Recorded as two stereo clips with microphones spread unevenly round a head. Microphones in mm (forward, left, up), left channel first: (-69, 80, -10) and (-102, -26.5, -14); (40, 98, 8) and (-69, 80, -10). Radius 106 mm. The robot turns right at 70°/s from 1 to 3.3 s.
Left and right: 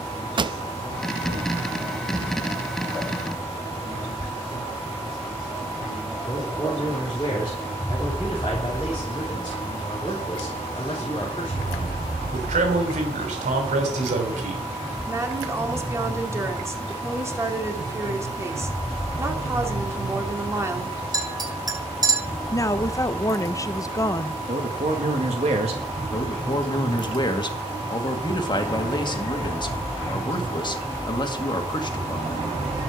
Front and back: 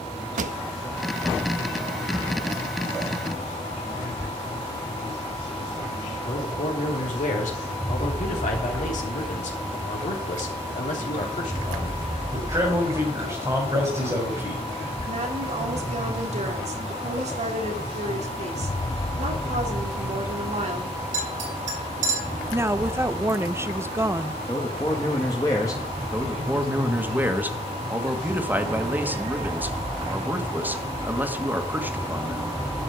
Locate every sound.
0.4 s a pop: 155° right, 0.6 m
6.3 s a man speaking: straight ahead, 3 m
12.3 s a man speaking: 95° right, 3.5 m
15.1 s a woman speaking: 170° right, 3 m
21.1 s a clink: 160° right, 7 m
22.5 s a woman speaking: 130° left, 0.9 m
24.5 s a man speaking: 65° right, 1.9 m
26.1 s a man speaking: 120° left, 2 m